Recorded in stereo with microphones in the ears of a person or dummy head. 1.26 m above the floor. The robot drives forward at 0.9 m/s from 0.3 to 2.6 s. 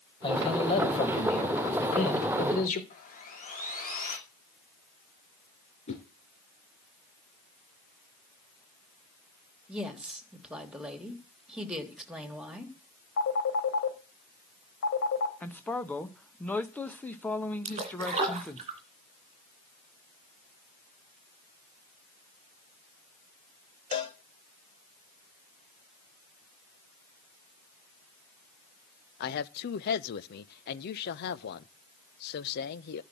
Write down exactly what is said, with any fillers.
I've had a letter from him here. Here, it is your... Yes, replied the lady. He did explain why. And Spargo, noiselessly following his directions and... I have two heads with me, and you shall have one. So saying, he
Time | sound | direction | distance
0.2 | a man speaking | 30° left (ahead or behind) | 5 m
2.9 | sawing | 45° left (ahead or behind) | 2.5 m
5.9 | a whoosh | 40° left (ahead or behind) | 3.5 m
9.7 | a woman speaking | 5° right (ahead or behind) | 3 m
13.2 | a phone ringing | 65° left (ahead or behind) | 3.5 m
15.4 | a man speaking | 10° left (ahead or behind) | 1.0 m
17.6 | a splash | 35° right (ahead or behind) | 2.5 m
23.9 | a cowbell | 35° left (ahead or behind) | 1.4 m
29.2 | a man speaking | 55° left (ahead or behind) | 0.8 m